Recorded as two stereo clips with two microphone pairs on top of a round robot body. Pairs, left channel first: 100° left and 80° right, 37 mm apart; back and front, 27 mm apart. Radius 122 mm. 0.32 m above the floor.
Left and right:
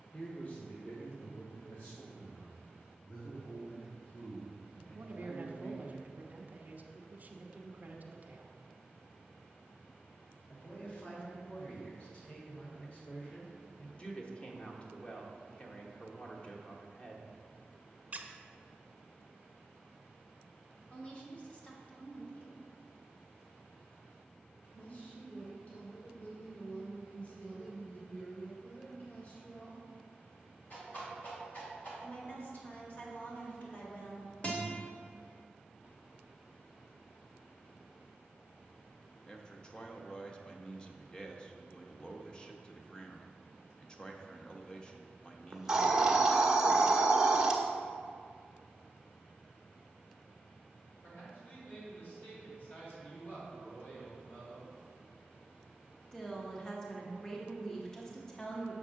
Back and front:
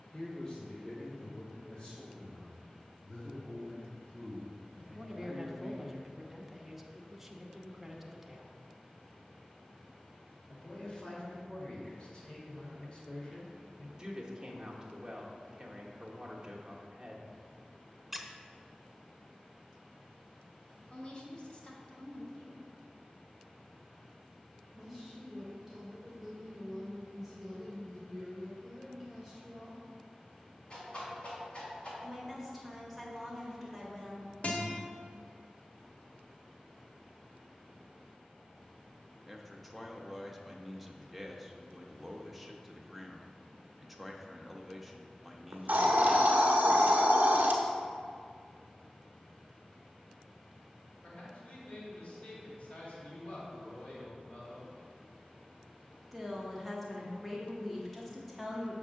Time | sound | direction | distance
0.1 | a man speaking | 130° left | 1.2 m
4.8 | a man speaking | 80° right | 1.0 m
10.5 | a man speaking | 130° left | 2 m
14.0 | a woman speaking | 60° left | 1.4 m
18.1 | a squeak | 80° right | 0.8 m
20.9 | a woman speaking | 140° left | 1.8 m
24.7 | a woman speaking | 75° left | 1.9 m
30.7 | a whoosh | 130° left | 2.5 m
32.0 | a woman speaking | 90° left | 2 m
34.4 | a guitar | 150° left | 1.2 m
39.3 | a man speaking | 85° left | 1.1 m
45.5 | a hiss | 5° right | 0.8 m
51.0 | a man speaking | 135° left | 3 m
56.1 | a woman speaking | 95° left | 1.2 m